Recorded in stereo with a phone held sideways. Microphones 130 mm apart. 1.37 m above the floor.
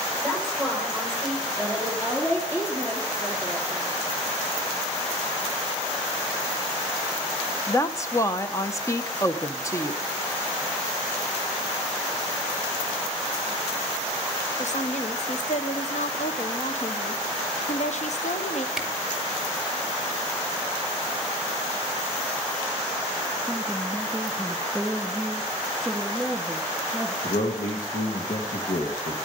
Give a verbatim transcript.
That's why asking early always is made regularly. That's why I speak open to you. For some minutes, he stood with his mouth open, watching her, and as she slowly made... Father, Mother, and adore you for the love of God. World needs you and justice works.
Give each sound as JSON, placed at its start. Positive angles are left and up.
{"t": 0.2, "sound": "a woman speaking", "side_deg": 5, "distance_m": 6.5}
{"t": 1.6, "sound": "a woman speaking", "side_deg": 25, "distance_m": 3.0}
{"t": 7.7, "sound": "a woman speaking", "side_deg": 20, "distance_m": 0.9}
{"t": 14.6, "sound": "a woman speaking", "side_deg": 60, "distance_m": 1.0}
{"t": 18.8, "sound": "a camera shutter", "side_deg": -5, "distance_m": 2.5}
{"t": 23.5, "sound": "a woman speaking", "side_deg": 0, "distance_m": 1.6}
{"t": 27.2, "sound": "a man speaking", "side_deg": 75, "distance_m": 1.8}